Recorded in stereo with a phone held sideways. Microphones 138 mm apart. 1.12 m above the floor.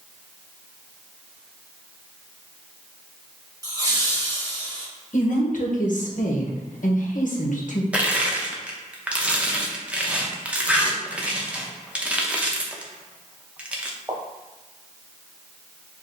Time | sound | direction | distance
3.6 | laughter | 25° right (ahead or behind) | 1.6 m
5.1 | a woman speaking | 70° left (ahead or behind) | 1.1 m
7.9 | crushing | 10° right (ahead or behind) | 0.7 m
14.1 | footsteps | 30° right (ahead or behind) | 1.7 m